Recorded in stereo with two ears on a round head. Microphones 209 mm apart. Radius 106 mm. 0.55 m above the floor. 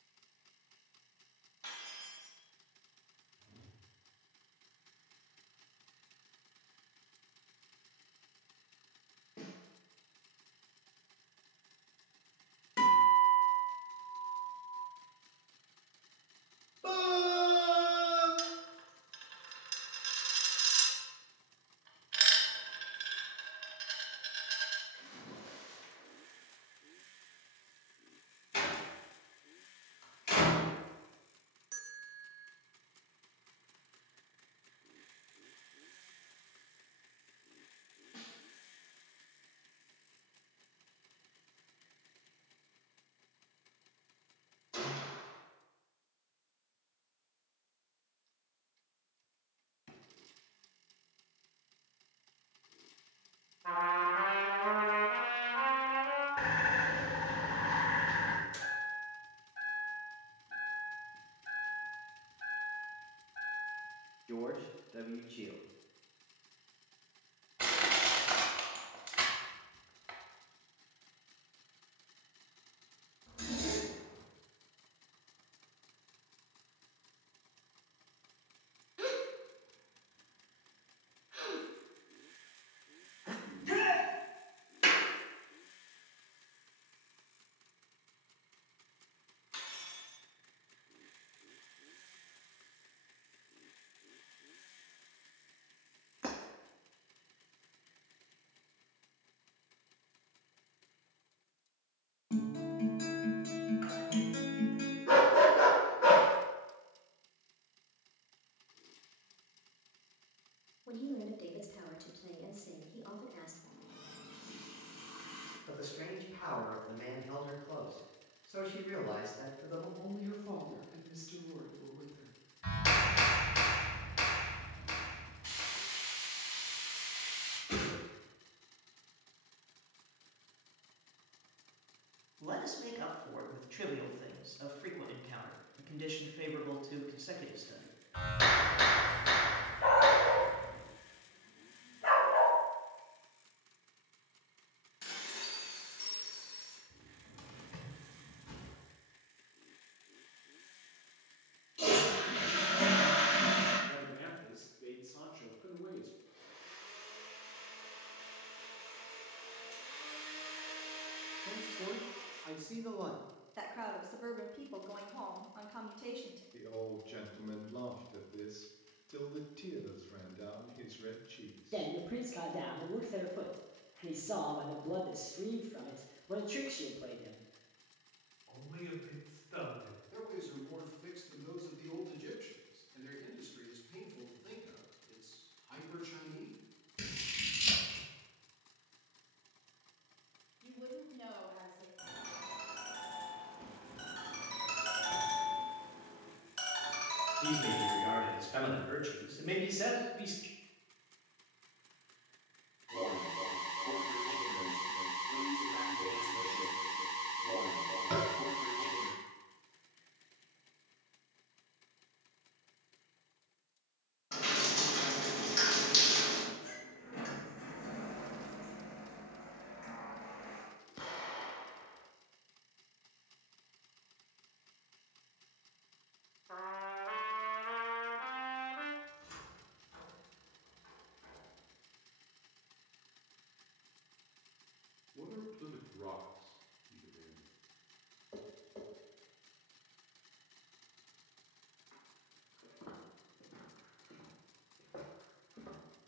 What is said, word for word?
George W. Cheel. When he learned of David's power to play and sing, he often asked. But the strange power of the man held her close, so she realized that for the moment only her father and Mister Rourke were with her. Let us make up for it with trivial things of frequent encounter, a condition favorable to consecutive study. Rhadamanthus bade Sancho put away his Henceforth, I see the light. That crowd of suburban people going home on commutation tickets. The old gentleman laughed at this, till the tears ran down his red cheeks. Then the prince got down and looked at her foot, and he saw by the blood that streamed from it what a trick she had played him. Only a bit stunted. Their ways are more fixed than those of the old Egyptians, and their industry is painful to think of. It's hyper-Chinese. You wouldn't know how to say it. These may be regarded as feminine virtues. It may be said to be... One of corporate ignorance. Free to rampage nation. One of corporate ignorance. What are Plymouth Rocks? He demanded.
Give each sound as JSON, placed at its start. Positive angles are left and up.
{"t": 1.6, "sound": "cutlery clinking", "side_deg": 15, "distance_m": 2.0}
{"t": 3.4, "sound": "a whoosh", "side_deg": -30, "distance_m": 0.5}
{"t": 9.4, "sound": "a snare drum", "side_deg": 35, "distance_m": 1.0}
{"t": 12.8, "sound": "a guitar", "side_deg": 50, "distance_m": 1.0}
{"t": 16.8, "sound": "a scream", "side_deg": 20, "distance_m": 2.0}
{"t": 18.4, "sound": "a dropped coin", "side_deg": -45, "distance_m": 0.6}
{"t": 24.9, "sound": "a splash", "side_deg": 25, "distance_m": 1.4}
{"t": 28.5, "sound": "a door slam", "side_deg": 45, "distance_m": 1.1}
{"t": 31.7, "sound": "a bell", "side_deg": -35, "distance_m": 0.6}
{"t": 38.1, "sound": "a snare drum", "side_deg": 35, "distance_m": 0.8}
{"t": 44.7, "sound": "a gunshot", "side_deg": 20, "distance_m": 0.9}
{"t": 49.9, "sound": "a drawer", "side_deg": 50, "distance_m": 1.0}
{"t": 53.6, "sound": "a trumpet", "side_deg": 5, "distance_m": 1.8}
{"t": 56.4, "sound": "a bird", "side_deg": 60, "distance_m": 0.9}
{"t": 58.5, "sound": "a chime", "side_deg": 45, "distance_m": 1.2}
{"t": 64.3, "sound": "a man speaking", "side_deg": 0, "distance_m": 0.6}
{"t": 67.6, "sound": "crushing", "side_deg": -5, "distance_m": 0.7}
{"t": 73.3, "sound": "a zipper", "side_deg": 25, "distance_m": 1.3}
{"t": 79.0, "sound": "a gasp", "side_deg": -5, "distance_m": 0.7}
{"t": 83.5, "sound": "a shout", "side_deg": 65, "distance_m": 2.0}
{"t": 84.8, "sound": "a clap", "side_deg": 25, "distance_m": 1.2}
{"t": 89.5, "sound": "cutlery clinking", "side_deg": 70, "distance_m": 1.4}
{"t": 96.2, "sound": "breaking glass", "side_deg": -10, "distance_m": 1.5}
{"t": 102.3, "sound": "a guitar", "side_deg": 85, "distance_m": 1.0}
{"t": 105.1, "sound": "a dog barking", "side_deg": 60, "distance_m": 1.5}
{"t": 110.9, "sound": "a woman speaking", "side_deg": 40, "distance_m": 0.9}
{"t": 113.6, "sound": "a running tap", "side_deg": 70, "distance_m": 1.3}
{"t": 115.7, "sound": "a man speaking", "side_deg": 50, "distance_m": 1.9}
{"t": 120.0, "sound": "a woman speaking", "side_deg": 0, "distance_m": 1.0}
{"t": 122.6, "sound": "a clap", "side_deg": 60, "distance_m": 1.3}
{"t": 125.4, "sound": "frying", "side_deg": 10, "distance_m": 2.0}
{"t": 127.7, "sound": "a whoosh", "side_deg": 45, "distance_m": 1.1}
{"t": 132.4, "sound": "a man speaking", "side_deg": -35, "distance_m": 0.9}
{"t": 138.1, "sound": "a clap", "side_deg": 40, "distance_m": 1.6}
{"t": 139.8, "sound": "a dog barking", "side_deg": 40, "distance_m": 1.2}
{"t": 145.0, "sound": "dishes clattering", "side_deg": 40, "distance_m": 1.0}
{"t": 146.9, "sound": "a cupboard door", "side_deg": 70, "distance_m": 1.0}
{"t": 151.8, "sound": "a toilet flushing", "side_deg": 25, "distance_m": 0.9}
{"t": 153.9, "sound": "a man speaking", "side_deg": 25, "distance_m": 1.3}
{"t": 156.2, "sound": "a blender", "side_deg": 25, "distance_m": 1.9}
{"t": 161.4, "sound": "a man speaking", "side_deg": -5, "distance_m": 0.6}
{"t": 163.6, "sound": "a woman speaking", "side_deg": -5, "distance_m": 0.7}
{"t": 166.5, "sound": "a man speaking", "side_deg": 35, "distance_m": 0.9}
{"t": 171.7, "sound": "a man speaking", "side_deg": 5, "distance_m": 0.8}
{"t": 178.5, "sound": "a man speaking", "side_deg": 50, "distance_m": 2.0}
{"t": 180.1, "sound": "a man speaking", "side_deg": 0, "distance_m": 1.6}
{"t": 187.0, "sound": "scissors", "side_deg": 25, "distance_m": 1.1}
{"t": 190.6, "sound": "a woman speaking", "side_deg": -20, "distance_m": 1.0}
{"t": 192.0, "sound": "a ringtone", "side_deg": 5, "distance_m": 1.5}
{"t": 197.4, "sound": "a man speaking", "side_deg": 25, "distance_m": 2.0}
{"t": 200.4, "sound": "a finger snap", "side_deg": 10, "distance_m": 2.0}
{"t": 202.9, "sound": "an alarm", "side_deg": 20, "distance_m": 1.4}
{"t": 208.1, "sound": "tapping", "side_deg": 0, "distance_m": 1.4}
{"t": 214.3, "sound": "dripping", "side_deg": 35, "distance_m": 1.7}
{"t": 216.6, "sound": "a sliding door", "side_deg": 60, "distance_m": 1.7}
{"t": 221.0, "sound": "an explosion", "side_deg": 20, "distance_m": 0.6}
{"t": 226.5, "sound": "a trumpet", "side_deg": 5, "distance_m": 0.6}
{"t": 229.0, "sound": "a cupboard door", "side_deg": 60, "distance_m": 1.1}
{"t": 235.1, "sound": "a man speaking", "side_deg": -15, "distance_m": 1.4}
{"t": 238.3, "sound": "tapping", "side_deg": 20, "distance_m": 1.9}
{"t": 241.9, "sound": "footsteps", "side_deg": 75, "distance_m": 2.0}